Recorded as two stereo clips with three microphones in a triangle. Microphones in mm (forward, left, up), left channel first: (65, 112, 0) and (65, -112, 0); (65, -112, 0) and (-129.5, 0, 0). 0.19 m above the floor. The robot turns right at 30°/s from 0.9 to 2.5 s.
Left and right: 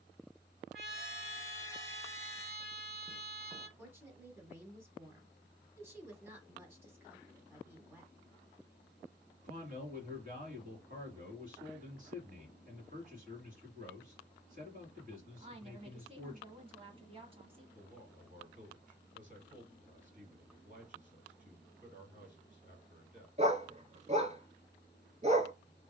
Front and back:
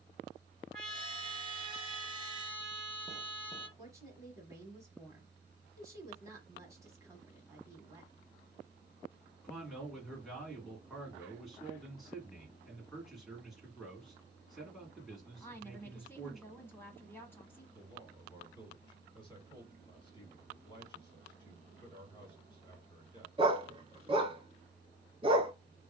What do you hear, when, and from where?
0.7 s a trumpet: straight behind, 1.5 m; by 3.7 s 130° right, 1.5 m
3.8 s a woman speaking: 155° right, 1.5 m
9.4 s a man speaking: 120° right, 1.8 m
15.4 s a woman speaking: 100° right, 1.2 m
17.7 s a man speaking: 85° right, 1.9 m
23.4 s a dog barking: 145° right, 0.6 m